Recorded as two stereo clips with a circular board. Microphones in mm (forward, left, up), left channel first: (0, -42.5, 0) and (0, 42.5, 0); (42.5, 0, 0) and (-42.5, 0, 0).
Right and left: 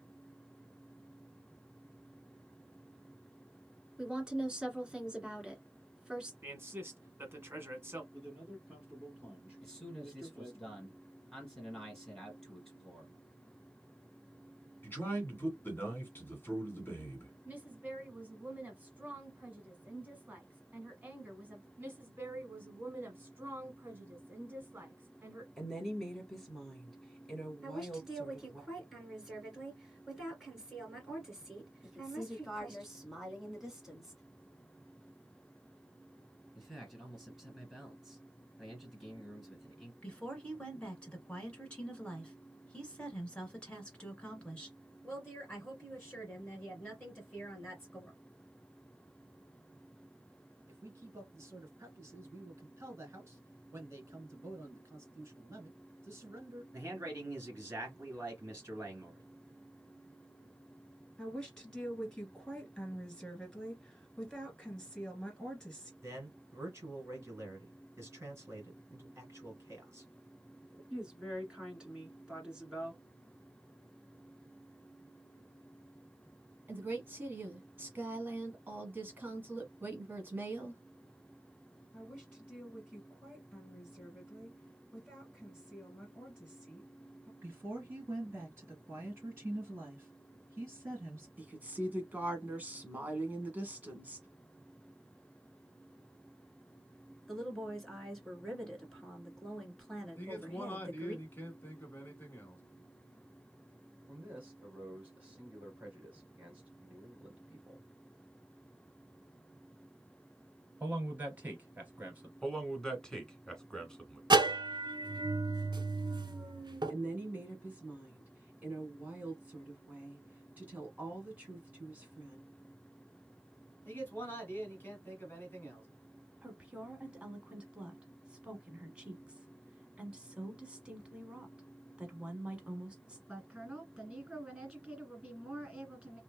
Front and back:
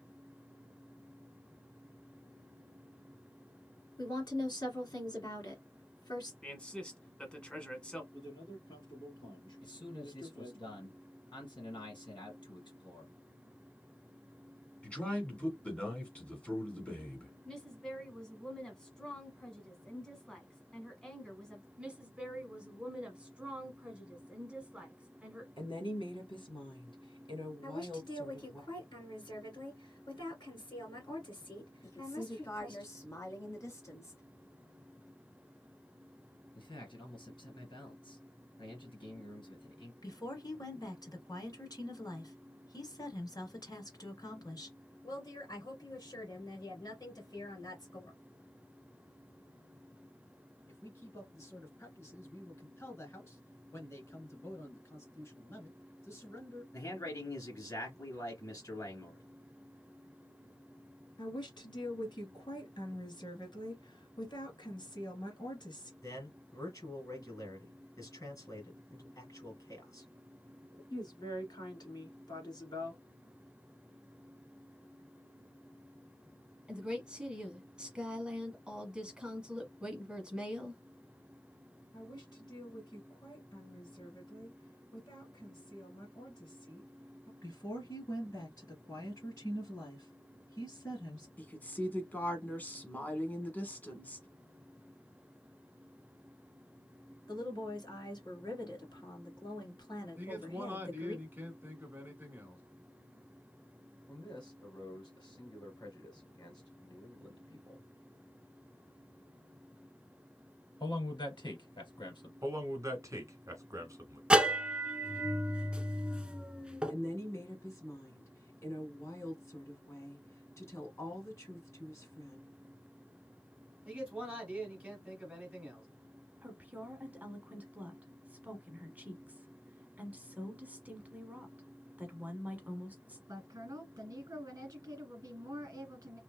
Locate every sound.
4.0 s a woman speaking: 10° left, 2 m
6.4 s a man speaking: 65° left, 1.1 m
8.1 s a man speaking: 15° left, 1.9 m
9.6 s a man speaking: straight ahead, 3 m
14.8 s a man speaking: 60° right, 1.8 m
17.4 s a woman speaking: 70° left, 1.4 m
21.8 s a woman speaking: 120° left, 1.1 m
25.6 s a woman speaking: 5° right, 2.5 m
27.6 s a woman speaking: 5° left, 2.5 m
31.8 s a woman speaking: 5° left, 1.7 m
36.5 s a man speaking: straight ahead, 2.5 m
40.0 s a woman speaking: 15° right, 1.7 m
45.0 s a woman speaking: 10° right, 1.9 m
50.7 s a man speaking: 45° left, 1.7 m
56.7 s a man speaking: 35° left, 2 m
61.2 s a woman speaking: 10° right, 2 m
66.0 s a man speaking: 35° left, 2.5 m
70.9 s a woman speaking: 10° left, 1.9 m
76.7 s a woman speaking: 115° left, 1.3 m
81.9 s a woman speaking: 5° right, 2 m
87.4 s a woman speaking: 35° left, 2 m
91.4 s a woman speaking: 45° left, 1.1 m
97.3 s a woman speaking: 5° right, 2.5 m
100.2 s a man speaking: 130° right, 1.1 m
104.1 s a man speaking: 20° left, 2.5 m
110.8 s a man speaking: 20° left, 2.5 m
112.4 s a man speaking: 165° right, 1.2 m
114.3 s a bell: 105° left, 0.5 m
116.9 s a woman speaking: 30° left, 1.9 m
123.8 s a man speaking: 120° right, 1.8 m
126.4 s a woman speaking: 145° left, 1.1 m
133.3 s a woman speaking: 165° left, 1.7 m